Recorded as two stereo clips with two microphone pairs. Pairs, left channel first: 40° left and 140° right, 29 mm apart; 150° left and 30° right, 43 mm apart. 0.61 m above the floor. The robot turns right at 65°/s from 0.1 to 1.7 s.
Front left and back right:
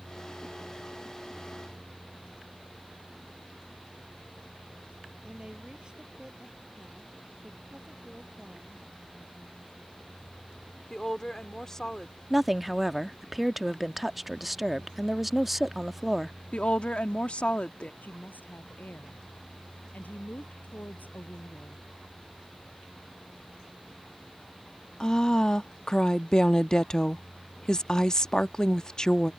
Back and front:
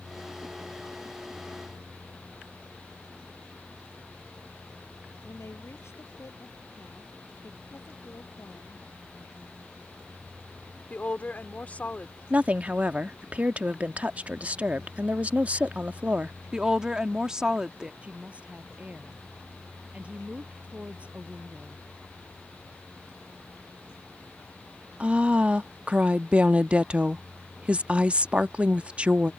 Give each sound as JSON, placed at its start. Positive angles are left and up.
{"t": 5.2, "sound": "a woman speaking", "azimuth_deg": 155}
{"t": 10.9, "sound": "a woman speaking", "azimuth_deg": 105}
{"t": 12.3, "sound": "a woman speaking", "azimuth_deg": -65}
{"t": 16.5, "sound": "a woman speaking", "azimuth_deg": 35}
{"t": 18.0, "sound": "a woman speaking", "azimuth_deg": 30}
{"t": 25.0, "sound": "a woman speaking", "azimuth_deg": -5}